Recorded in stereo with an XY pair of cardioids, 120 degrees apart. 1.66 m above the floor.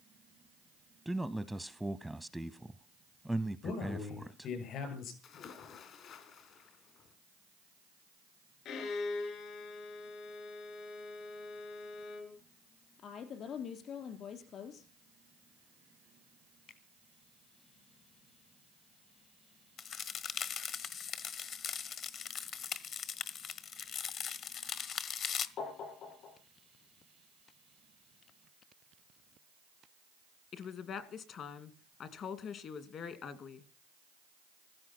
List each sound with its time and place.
1.1 s a man speaking: straight ahead, 0.6 m
3.6 s a man speaking: 70° left, 7.5 m
5.2 s a splash: 65° left, 3 m
8.7 s a violin: 65° left, 5 m
13.0 s a woman speaking: 60° left, 3 m
16.7 s a finger snap: 65° left, 3 m
19.8 s a crack: 60° left, 1.3 m
25.6 s tapping: 65° left, 9.5 m
30.5 s a woman speaking: 60° left, 2.5 m